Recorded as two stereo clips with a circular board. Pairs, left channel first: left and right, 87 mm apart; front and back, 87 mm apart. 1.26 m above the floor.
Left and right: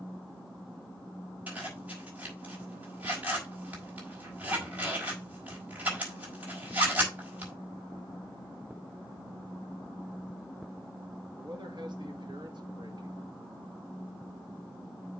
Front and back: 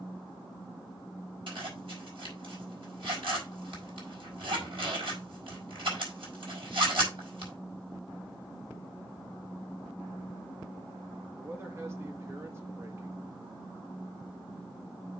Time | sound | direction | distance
1.5 | a zipper | 160° right | 5 m
11.4 | a man speaking | 120° right | 2 m